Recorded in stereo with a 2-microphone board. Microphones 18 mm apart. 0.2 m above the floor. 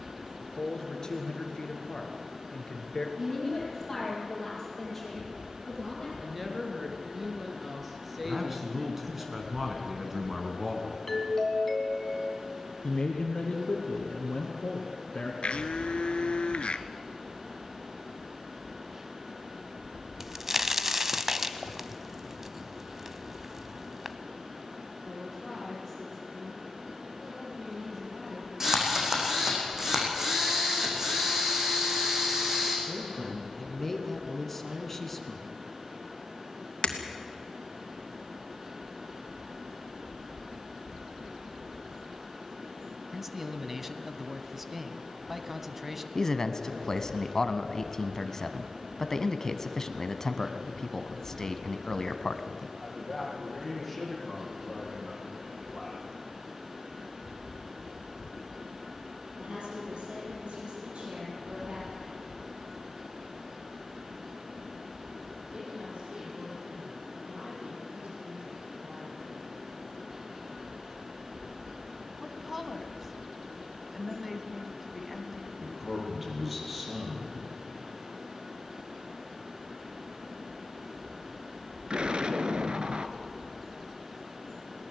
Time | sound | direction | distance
0.4 | a man speaking | 35° left (ahead or behind) | 3 m
3.2 | a woman speaking | centre (ahead or behind) | 6.5 m
6.2 | a woman speaking | 10° right (ahead or behind) | 3.5 m
8.2 | a man speaking | 15° right (ahead or behind) | 2.5 m
11.1 | a doorbell | 10° left (ahead or behind) | 2 m
12.8 | a man speaking | 55° left (ahead or behind) | 2 m
15.4 | a blender | 75° left (ahead or behind) | 0.9 m
20.2 | a crack | 20° right (ahead or behind) | 0.8 m
25.1 | a woman speaking | 5° right (ahead or behind) | 7.5 m
28.6 | a drill | 25° right (ahead or behind) | 5.5 m
32.9 | a man speaking | 10° left (ahead or behind) | 2.5 m
36.8 | breaking glass | 60° left (ahead or behind) | 2.5 m
43.1 | a man speaking | 10° right (ahead or behind) | 1.2 m
46.1 | a man speaking | 25° left (ahead or behind) | 1.2 m
52.8 | a man speaking | 5° right (ahead or behind) | 7 m
59.4 | a woman speaking | 65° right (ahead or behind) | 6 m
65.5 | a woman speaking | 75° right (ahead or behind) | 8.5 m
72.2 | a woman speaking | 5° right (ahead or behind) | 1.7 m
75.6 | a man speaking | 10° right (ahead or behind) | 6 m
81.9 | an explosion | 60° right (ahead or behind) | 1.1 m